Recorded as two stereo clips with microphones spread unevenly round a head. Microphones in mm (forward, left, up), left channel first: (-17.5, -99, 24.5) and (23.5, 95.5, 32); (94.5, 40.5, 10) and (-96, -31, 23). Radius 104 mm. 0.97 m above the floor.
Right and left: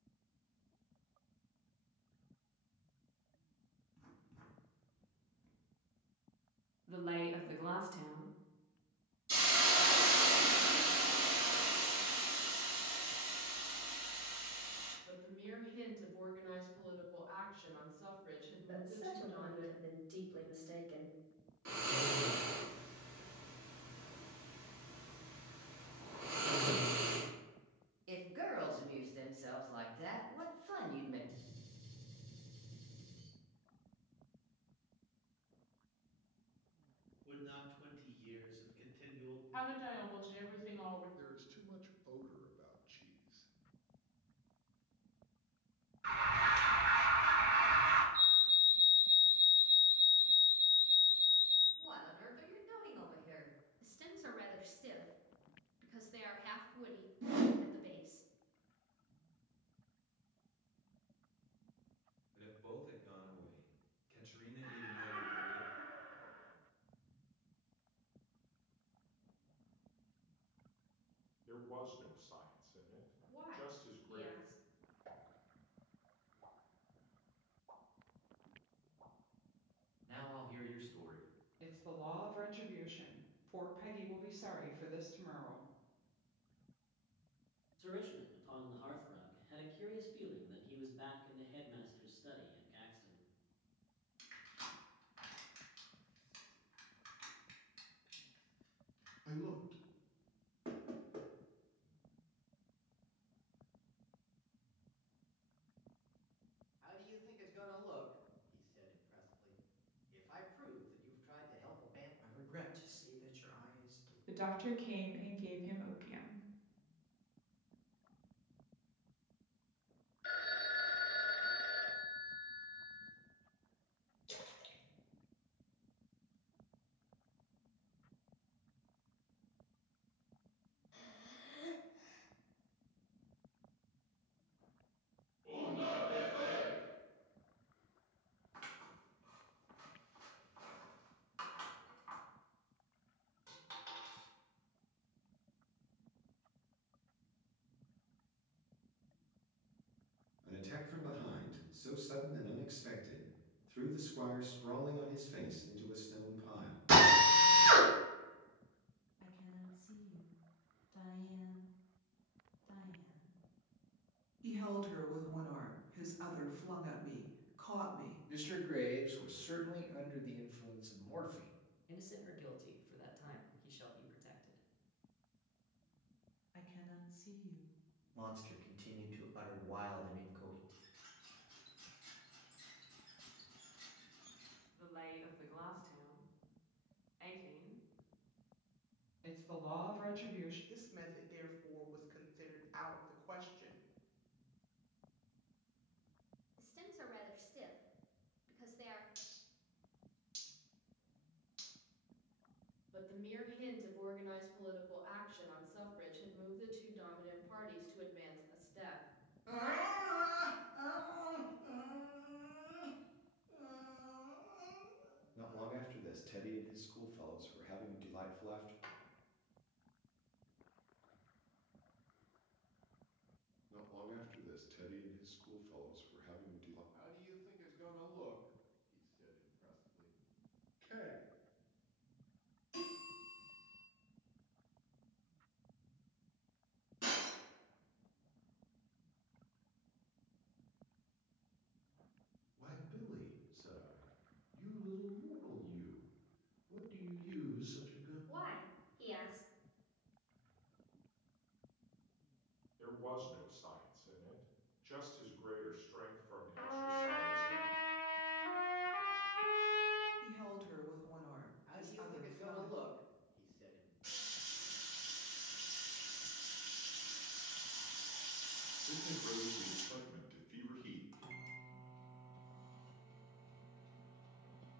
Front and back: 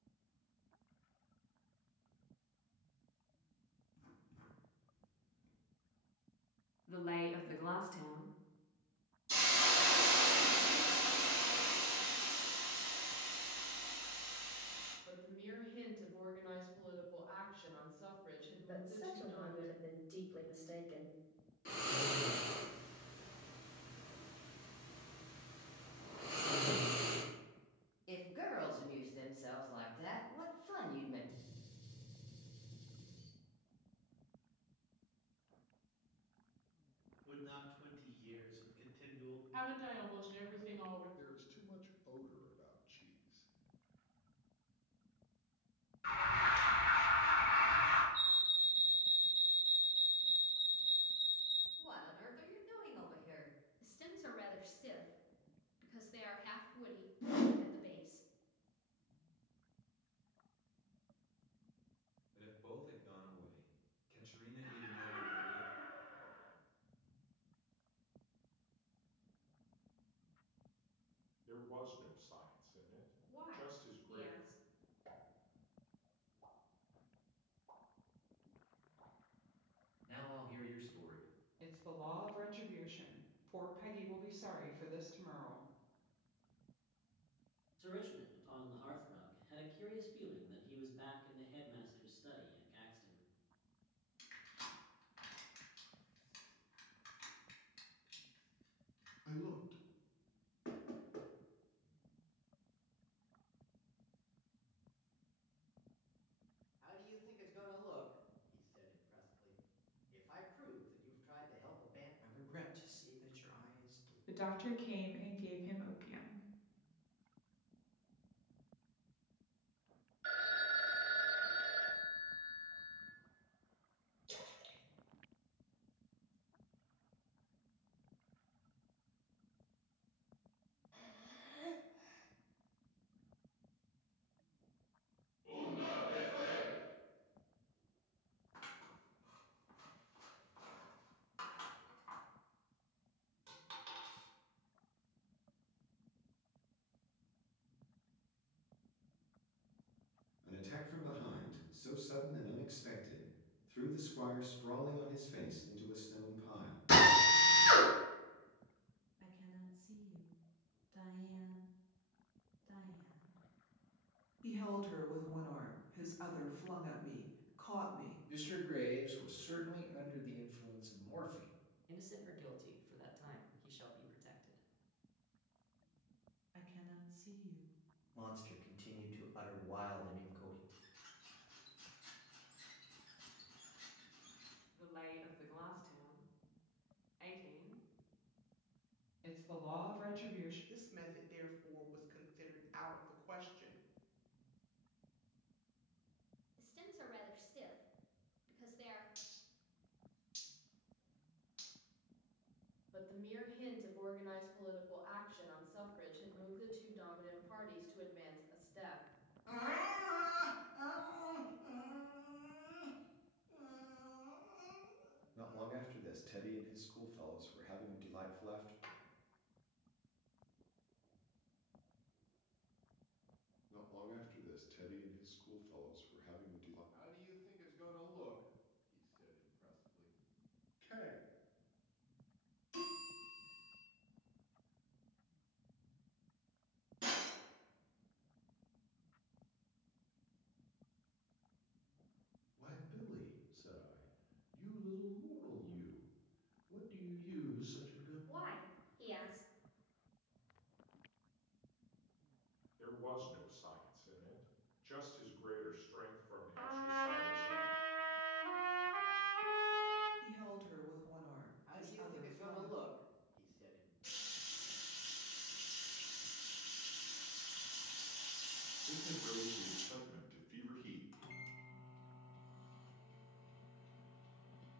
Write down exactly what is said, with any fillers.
The Lay of the Glass Town. But the mere hint of organized political action on suffrage had moved the two But Settle would have been deeply mistaken. If girls amused themselves like that, what fun you'd make. Would not twenty years of continual Haven't I almost everything already? There is too much odor about cheese. What on earth are you doing over here? The stems are rather stiff because they are half woody at the base. But if both had gone away, Katerina even know that Maria... There was no science in it. Why? Just as great. He asked. Now I'll hear your story. It's the law of retribution. Poor Peggy will be sorry for this tomorrow. Sir Richmond, upon the hearthrug, had a curious feeling that he was back in the headmaster's study at Caxton. I looked. How do you think it's gonna look? He said impressively. If I prove that you've tried to help a band... I regret to see that your eyes... The doctor came and gave him opium. An attack from behind, so sudden and unexpected, threw the squire sprawling on his face into a stone pile. I cannot see you. Diane. Diane. He held her with one arm, his other flung at me, caught me. Mister Graves was certainly under the influence of morphine. Innocent or guilty, for that time he shall be protected. I cannot see you. Monster continued to utter wild and incoherent. The Lay of the Glass Town. eighteen. It's the law of retribution. This method, therefore, was considered out of the question. The stems are rather stiff because they are... But the mere hint of organized political action on suffrage had moved the two dominant parties to advance a step. Not long after this, Teddy and his schoolfellows were having a delightful afternoon. Not long after this, Teddy and his schoolfellows were having a delightful... How do you think it's gonna look? He said impressively. Okay. Why, Billy, said I, you little mortal, you. When do you use such a good... Why? He asked. There was no science in it, just his greater strength from exercising. He held her with one arm. How do you think it's gonna look? He said in... This had raised the excitement to fever heat.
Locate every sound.
4.0 s writing: 15° right, 0.8 m
6.9 s a woman speaking: 30° left, 0.6 m
9.3 s a hiss: 120° left, 1.7 m
15.1 s a woman speaking: 105° left, 1.5 m
18.7 s a woman speaking: 95° left, 1.9 m
21.6 s snoring: 75° left, 1.1 m
28.1 s a woman speaking: 90° left, 0.6 m
31.3 s a gunshot: 85° left, 1.4 m
37.2 s a man speaking: 120° left, 1.0 m
39.5 s a woman speaking: 170° right, 0.9 m
41.2 s a man speaking: 75° left, 0.5 m
46.0 s an alarm: 50° left, 0.6 m
48.1 s a fire alarm: 95° left, 1.8 m
51.8 s a woman speaking: 105° left, 1.7 m
53.8 s a woman speaking: 55° left, 0.8 m
57.2 s a whoosh: 50° left, 0.7 m
62.3 s a man speaking: 85° left, 1.6 m
64.6 s laughter: 85° left, 1.4 m
71.5 s a man speaking: 165° left, 0.7 m
73.3 s a woman speaking: 85° left, 0.9 m
75.0 s a pop: 130° left, 1.5 m
80.0 s a man speaking: 65° left, 1.4 m
81.6 s a woman speaking: 135° left, 0.6 m
87.8 s a man speaking: 120° left, 1.7 m
94.2 s crushing: 65° left, 1.4 m
99.2 s a man speaking: 25° left, 0.9 m
100.7 s knocking: 15° left, 0.9 m
106.8 s a man speaking: 100° left, 1.8 m
112.2 s a man speaking: 85° left, 1.9 m
114.3 s a woman speaking: 35° left, 0.7 m
120.2 s a phone ringing: 145° right, 0.5 m
124.3 s a splash: 115° right, 0.7 m
130.9 s breathing: 65° right, 0.5 m
135.4 s a shout: 15° left, 1.2 m
138.5 s scissors: 95° left, 1.1 m
143.5 s a dropped coin: 150° left, 0.9 m
150.4 s a man speaking: 50° left, 0.9 m
156.9 s a drill: 55° left, 1.1 m
159.2 s a woman speaking: 120° right, 0.9 m
164.4 s a woman speaking: 95° left, 0.9 m
168.3 s a man speaking: 5° right, 1.0 m
171.9 s a man speaking: 135° right, 0.7 m
176.5 s a woman speaking: 110° right, 0.7 m
178.1 s a man speaking: 90° left, 0.7 m
180.7 s a squeak: 120° left, 1.7 m
184.7 s a woman speaking: 110° left, 1.7 m
189.2 s a woman speaking: 85° left, 1.9 m
190.7 s a woman speaking: 150° left, 0.7 m
196.6 s a woman speaking: 150° left, 0.6 m
199.2 s a dropped coin: 105° left, 1.3 m
202.9 s a woman speaking: 120° left, 1.0 m
209.5 s crying: 40° left, 1.0 m
215.3 s a man speaking: 105° right, 0.9 m
218.8 s a drawer: 40° right, 0.6 m
223.7 s a man speaking: 45° left, 0.7 m
226.9 s a man speaking: 100° left, 0.8 m
230.8 s a man speaking: 25° left, 1.0 m
232.7 s a bell: 10° left, 1.0 m
237.0 s breaking glass: 135° left, 1.6 m
242.6 s a man speaking: 60° left, 1.2 m
248.3 s a woman speaking: 95° left, 1.9 m
252.8 s a man speaking: 110° left, 1.5 m
256.6 s a trumpet: 150° right, 0.5 m
260.2 s a woman speaking: 165° left, 0.8 m
261.7 s a man speaking: 120° left, 1.6 m
264.0 s a running tap: 85° left, 1.6 m
268.9 s a man speaking: 120° left, 1.4 m
271.1 s a microwave: 5° left, 0.5 m